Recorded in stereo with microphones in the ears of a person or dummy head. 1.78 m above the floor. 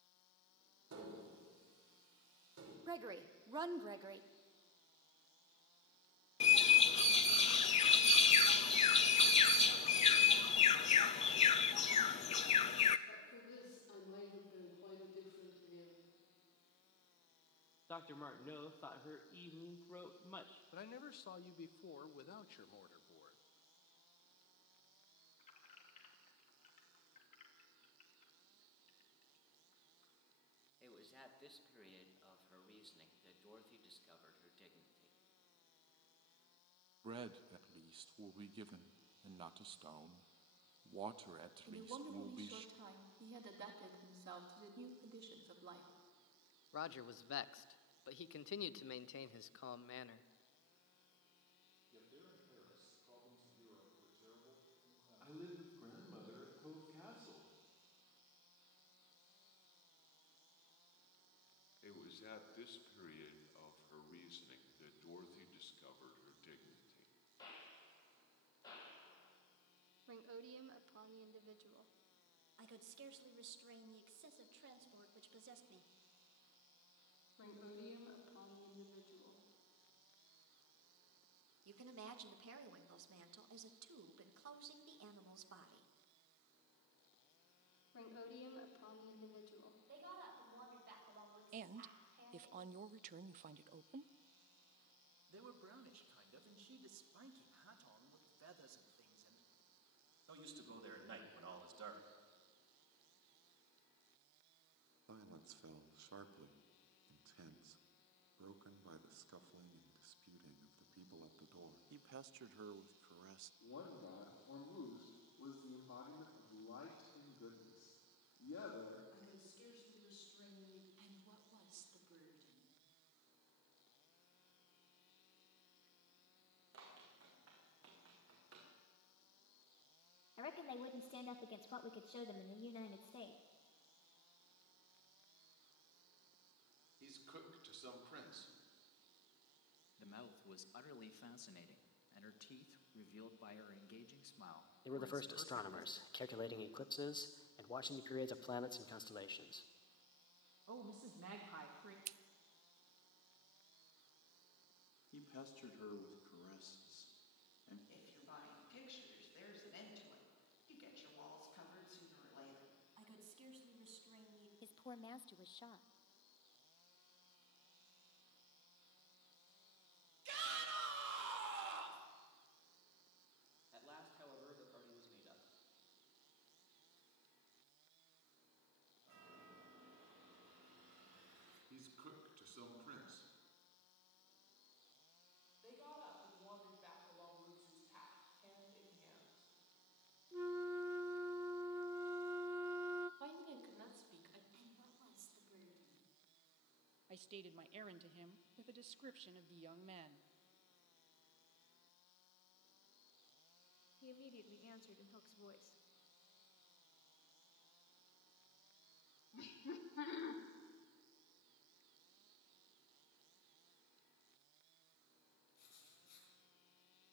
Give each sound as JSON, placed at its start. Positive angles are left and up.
{"t": 0.9, "sound": "tapping", "side_deg": -75, "distance_m": 5.0}
{"t": 2.9, "sound": "a woman speaking", "side_deg": -25, "distance_m": 1.0}
{"t": 6.4, "sound": "a bird", "side_deg": 40, "distance_m": 0.7}
{"t": 13.1, "sound": "a woman speaking", "side_deg": 60, "distance_m": 5.0}
{"t": 17.9, "sound": "a man speaking", "side_deg": 20, "distance_m": 1.0}
{"t": 20.7, "sound": "a man speaking", "side_deg": 45, "distance_m": 0.9}
{"t": 25.4, "sound": "keys jangling", "side_deg": 35, "distance_m": 2.5}
{"t": 30.8, "sound": "a man speaking", "side_deg": -5, "distance_m": 2.5}
{"t": 37.0, "sound": "a man speaking", "side_deg": -20, "distance_m": 0.5}
{"t": 41.7, "sound": "a woman speaking", "side_deg": -50, "distance_m": 3.0}
{"t": 46.7, "sound": "a man speaking", "side_deg": 65, "distance_m": 0.8}
{"t": 51.9, "sound": "a man speaking", "side_deg": -25, "distance_m": 4.5}
{"t": 55.2, "sound": "a man speaking", "side_deg": -15, "distance_m": 4.0}
{"t": 61.8, "sound": "a man speaking", "side_deg": 45, "distance_m": 2.5}
{"t": 67.4, "sound": "a gunshot", "side_deg": 15, "distance_m": 8.0}
{"t": 70.1, "sound": "a woman speaking", "side_deg": -80, "distance_m": 1.3}
{"t": 72.6, "sound": "a woman speaking", "side_deg": -70, "distance_m": 2.0}
{"t": 77.4, "sound": "a woman speaking", "side_deg": 85, "distance_m": 3.5}
{"t": 81.7, "sound": "a woman speaking", "side_deg": -80, "distance_m": 2.0}
{"t": 87.9, "sound": "a woman speaking", "side_deg": 80, "distance_m": 4.0}
{"t": 89.9, "sound": "a woman speaking", "side_deg": -60, "distance_m": 7.0}
{"t": 91.5, "sound": "a woman speaking", "side_deg": -50, "distance_m": 0.7}
{"t": 95.3, "sound": "a man speaking", "side_deg": -70, "distance_m": 2.0}
{"t": 100.3, "sound": "a man speaking", "side_deg": -65, "distance_m": 3.5}
{"t": 105.1, "sound": "a man speaking", "side_deg": -85, "distance_m": 1.7}
{"t": 111.9, "sound": "a man speaking", "side_deg": -60, "distance_m": 0.8}
{"t": 113.6, "sound": "a man speaking", "side_deg": 75, "distance_m": 3.5}
{"t": 119.1, "sound": "a woman speaking", "side_deg": 50, "distance_m": 10.0}
{"t": 121.0, "sound": "a woman speaking", "side_deg": -80, "distance_m": 4.0}
{"t": 126.7, "sound": "running footsteps", "side_deg": -75, "distance_m": 8.0}
{"t": 130.4, "sound": "a woman speaking", "side_deg": 45, "distance_m": 1.3}
{"t": 137.0, "sound": "a man speaking", "side_deg": -60, "distance_m": 3.5}
{"t": 140.0, "sound": "a man speaking", "side_deg": 60, "distance_m": 1.5}
{"t": 144.8, "sound": "a man speaking", "side_deg": 30, "distance_m": 0.9}
{"t": 150.7, "sound": "a woman speaking", "side_deg": -75, "distance_m": 2.5}
{"t": 152.1, "sound": "scissors", "side_deg": -50, "distance_m": 0.6}
{"t": 155.1, "sound": "a man speaking", "side_deg": 75, "distance_m": 2.5}
{"t": 157.9, "sound": "a woman speaking", "side_deg": 55, "distance_m": 8.5}
{"t": 163.0, "sound": "a woman speaking", "side_deg": -35, "distance_m": 3.5}
{"t": 164.6, "sound": "a woman speaking", "side_deg": 20, "distance_m": 0.7}
{"t": 170.2, "sound": "a shout", "side_deg": -70, "distance_m": 4.5}
{"t": 173.7, "sound": "a man speaking", "side_deg": -15, "distance_m": 5.0}
{"t": 179.0, "sound": "a chime", "side_deg": -65, "distance_m": 7.0}
{"t": 181.7, "sound": "a man speaking", "side_deg": -40, "distance_m": 4.5}
{"t": 185.6, "sound": "a woman speaking", "side_deg": -10, "distance_m": 6.5}
{"t": 190.3, "sound": "a flute", "side_deg": -20, "distance_m": 0.6}
{"t": 193.2, "sound": "a woman speaking", "side_deg": -65, "distance_m": 4.0}
{"t": 194.5, "sound": "a woman speaking", "side_deg": -60, "distance_m": 5.5}
{"t": 197.1, "sound": "a woman speaking", "side_deg": -40, "distance_m": 0.9}
{"t": 204.0, "sound": "a woman speaking", "side_deg": 55, "distance_m": 1.2}
{"t": 209.3, "sound": "laughter", "side_deg": 55, "distance_m": 3.5}
{"t": 215.6, "sound": "writing", "side_deg": 45, "distance_m": 9.5}